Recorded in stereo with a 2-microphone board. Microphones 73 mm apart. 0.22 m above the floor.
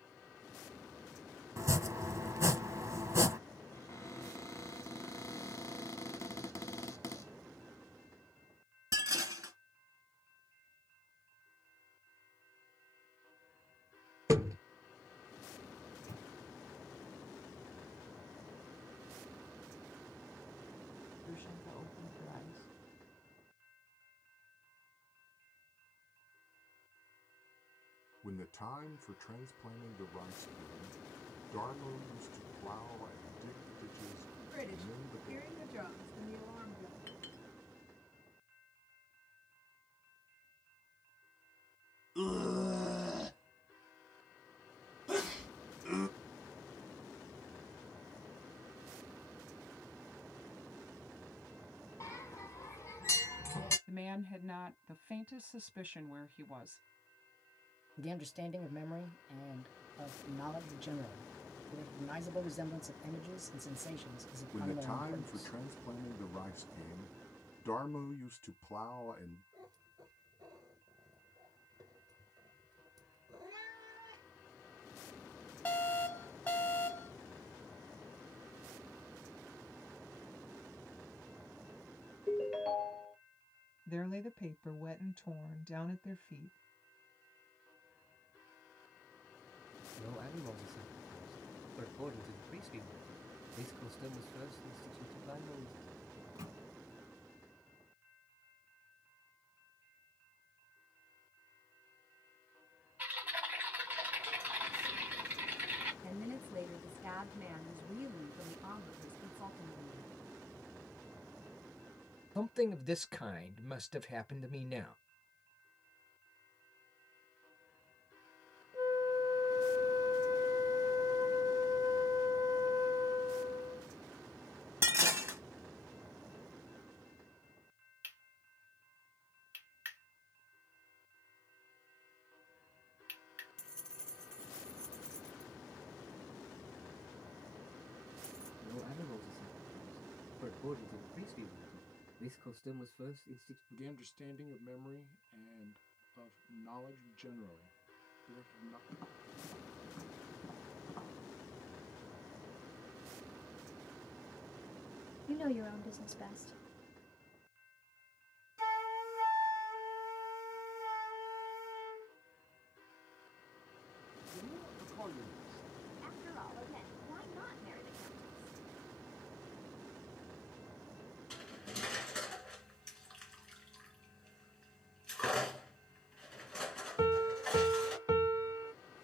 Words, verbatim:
Prushenka opened her eyes. When the time for transplanting the rice came, Darmo used to plow and dig ditches. British, the hearing the drums and the alarm bell. The man had not the faintest suspicion where he was. The understanding of memory and of knowledge generally, the recognizable resemblance of images and sensations is of When the time importance. for transplanting the rice came, Darmo used to plow and... There lay the paper, wet and torn, down at their feet. No animals are sacrificed, but according to the priest we went, this custom was first instituted by Moses. Ten minutes later, the stabbed man was reeling from the arm of his consulting room. Something of this kind must have happened to me now. No animals are sacrificed, but according to the priest we went, this custom was first instituted. The understanding of memory and of knowledge generally. You know your own business best. You know what the column is. After all, again, why not marry the Countess?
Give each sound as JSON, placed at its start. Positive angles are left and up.
{"t": 1.6, "sound": "chopping", "side_deg": -45, "distance_m": 0.8}
{"t": 3.7, "sound": "a cupboard door", "side_deg": 45, "distance_m": 0.7}
{"t": 8.9, "sound": "dishes clattering", "side_deg": -50, "distance_m": 1.9}
{"t": 14.3, "sound": "a thud", "side_deg": -50, "distance_m": 1.1}
{"t": 15.9, "sound": "a microwave", "side_deg": 50, "distance_m": 1.3}
{"t": 21.2, "sound": "a woman speaking", "side_deg": 30, "distance_m": 1.1}
{"t": 28.2, "sound": "a man speaking", "side_deg": 40, "distance_m": 1.3}
{"t": 34.4, "sound": "a woman speaking", "side_deg": -10, "distance_m": 2.5}
{"t": 37.1, "sound": "a clink", "side_deg": 35, "distance_m": 1.3}
{"t": 42.1, "sound": "a scream", "side_deg": -5, "distance_m": 1.6}
{"t": 45.1, "sound": "a sneeze", "side_deg": -5, "distance_m": 1.4}
{"t": 52.0, "sound": "a bell", "side_deg": 40, "distance_m": 2.5}
{"t": 53.9, "sound": "a woman speaking", "side_deg": -20, "distance_m": 1.2}
{"t": 58.0, "sound": "a man speaking", "side_deg": 0, "distance_m": 1.2}
{"t": 64.5, "sound": "a man speaking", "side_deg": 35, "distance_m": 1.3}
{"t": 69.5, "sound": "a cat meowing", "side_deg": -65, "distance_m": 1.9}
{"t": 75.7, "sound": "an alarm", "side_deg": 25, "distance_m": 1.5}
{"t": 82.3, "sound": "a ringtone", "side_deg": -5, "distance_m": 1.8}
{"t": 83.9, "sound": "a woman speaking", "side_deg": 15, "distance_m": 1.2}
{"t": 90.0, "sound": "a man speaking", "side_deg": -5, "distance_m": 1.1}
{"t": 96.2, "sound": "a microwave", "side_deg": -50, "distance_m": 1.3}
{"t": 103.0, "sound": "typing on a keyboard", "side_deg": -20, "distance_m": 1.9}
{"t": 106.0, "sound": "a woman speaking", "side_deg": -20, "distance_m": 1.7}
{"t": 112.3, "sound": "a man speaking", "side_deg": -5, "distance_m": 1.0}
{"t": 118.7, "sound": "a flute", "side_deg": -60, "distance_m": 0.9}
{"t": 124.8, "sound": "dishes clattering", "side_deg": -35, "distance_m": 0.8}
{"t": 128.0, "sound": "cutlery clinking", "side_deg": -35, "distance_m": 1.6}
{"t": 133.6, "sound": "keys jangling", "side_deg": 10, "distance_m": 1.0}
{"t": 138.6, "sound": "a man speaking", "side_deg": -35, "distance_m": 1.4}
{"t": 143.7, "sound": "a man speaking", "side_deg": 0, "distance_m": 1.5}
{"t": 148.9, "sound": "tapping", "side_deg": 40, "distance_m": 1.0}
{"t": 155.3, "sound": "a woman speaking", "side_deg": 15, "distance_m": 0.9}
{"t": 158.6, "sound": "a flute", "side_deg": -45, "distance_m": 2.0}
{"t": 164.3, "sound": "a woman speaking", "side_deg": -15, "distance_m": 1.9}
{"t": 166.0, "sound": "a woman speaking", "side_deg": -10, "distance_m": 1.7}
{"t": 171.3, "sound": "cutlery clinking", "side_deg": 5, "distance_m": 1.4}
{"t": 177.0, "sound": "a piano", "side_deg": -60, "distance_m": 0.6}